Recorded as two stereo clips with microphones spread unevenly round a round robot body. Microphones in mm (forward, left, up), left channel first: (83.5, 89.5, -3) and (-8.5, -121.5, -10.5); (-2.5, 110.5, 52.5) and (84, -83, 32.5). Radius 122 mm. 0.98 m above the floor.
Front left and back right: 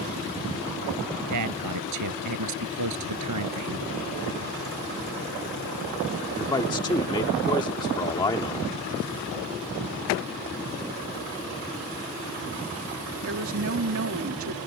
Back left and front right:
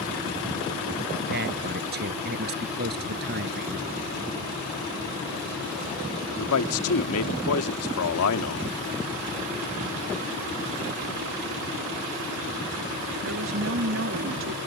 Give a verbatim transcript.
Two. It must be close to the tank. The right's two, maybe poisonous for all I know. There was no knowing.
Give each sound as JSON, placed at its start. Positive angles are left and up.
{"t": 1.3, "sound": "a man speaking", "azimuth_deg": -115}
{"t": 6.4, "sound": "a man speaking", "azimuth_deg": 140}
{"t": 13.2, "sound": "a woman speaking", "azimuth_deg": -90}